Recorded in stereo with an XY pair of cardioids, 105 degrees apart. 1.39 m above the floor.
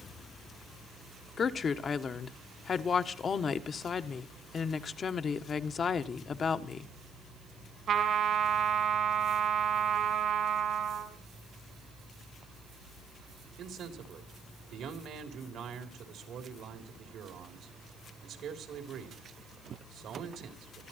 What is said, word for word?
Gertrude, I learned, had watched all night beside me in an extremity of anxiety about me. Insensibly, the young man drew nigher to the swarthy lines of the Hurons, and scarcely breathed, so intense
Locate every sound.
1.4 s a woman speaking: 45° left, 1.2 m
7.9 s a trumpet: 60° right, 3 m
13.6 s a man speaking: 65° right, 3 m